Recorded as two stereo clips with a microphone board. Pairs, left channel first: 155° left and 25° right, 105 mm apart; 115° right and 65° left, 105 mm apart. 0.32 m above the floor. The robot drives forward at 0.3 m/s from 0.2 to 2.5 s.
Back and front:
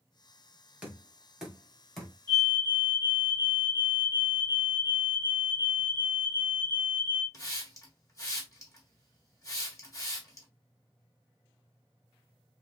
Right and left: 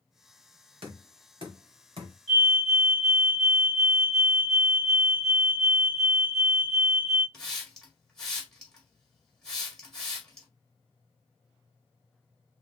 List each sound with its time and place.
0.8 s knocking: 55° left, 1.5 m; by 2.2 s 70° left, 1.4 m
2.3 s a fire alarm: 165° left, 1.9 m
7.3 s a hiss: 170° left, 1.6 m